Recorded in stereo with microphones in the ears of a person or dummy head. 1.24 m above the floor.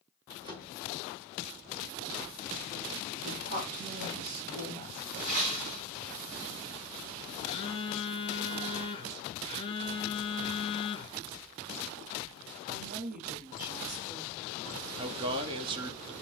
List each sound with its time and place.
0.3 s a drawer: 20° right (ahead or behind), 1.6 m
3.2 s a woman speaking: 45° right (ahead or behind), 1.0 m
5.2 s a whoosh: 45° right (ahead or behind), 2 m
7.4 s a phone buzzing: 25° left (ahead or behind), 0.6 m
12.7 s a woman speaking: 45° right (ahead or behind), 1.0 m
15.0 s a man speaking: 30° right (ahead or behind), 0.5 m